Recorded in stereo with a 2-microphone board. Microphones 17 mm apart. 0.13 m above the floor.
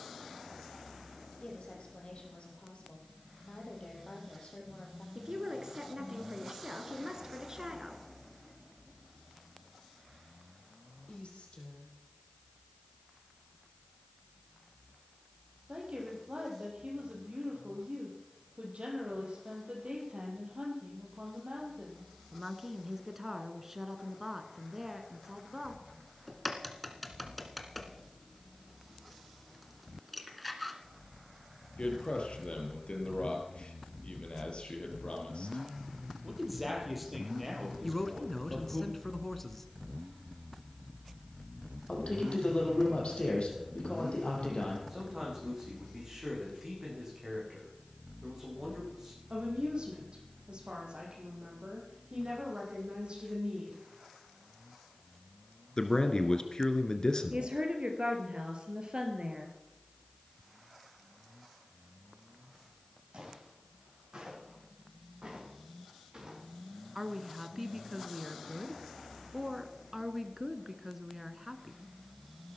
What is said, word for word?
If you will accept nothing for yourself, you must for the child. Easter. Psyche replied that he was a beautiful youth who generally spent the daytime in hunting upon the mountains. The monkey and his guitar were shut up in the box, and there, inside the box, he had crushed them within the rock, even as she had promised. What did Zacchaeus think now of his He wrote a note and sent for the horses. I will take you to the little room upstairs. We call it the Octagon. Sometimes Lucy would be sure that deep in his character, there was a wonderful... of amusement. As far as I can remember, he never recognized the need. The brandy was purely medicinal. He has heard of your garden house and the fun there. Are we happy because we are good? Or are we good because we are happy?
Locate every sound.
1.3 s a woman speaking: 70° left (ahead or behind), 5 m
5.2 s a woman speaking: 35° right (ahead or behind), 2 m
11.1 s a woman speaking: 75° left (ahead or behind), 5 m
15.7 s a woman speaking: 70° right (ahead or behind), 5.5 m
22.3 s a woman speaking: 15° right (ahead or behind), 1.5 m
26.3 s a crack: 5° left (ahead or behind), 1.5 m
31.8 s a man speaking: 65° left (ahead or behind), 3 m
36.2 s a man speaking: 5° right (ahead or behind), 4.5 m
37.8 s a man speaking: 20° left (ahead or behind), 1.1 m
41.9 s a man speaking: 65° left (ahead or behind), 5.5 m
44.9 s a man speaking: 25° right (ahead or behind), 8.5 m
49.3 s a woman speaking: 55° right (ahead or behind), 6 m
55.8 s a man speaking: 40° left (ahead or behind), 1.6 m
57.3 s a woman speaking: 55° right (ahead or behind), 3 m
63.1 s footsteps: 50° right (ahead or behind), 9.5 m; by 66.4 s 40° right (ahead or behind), 11 m
67.0 s a woman speaking: 15° right (ahead or behind), 1.2 m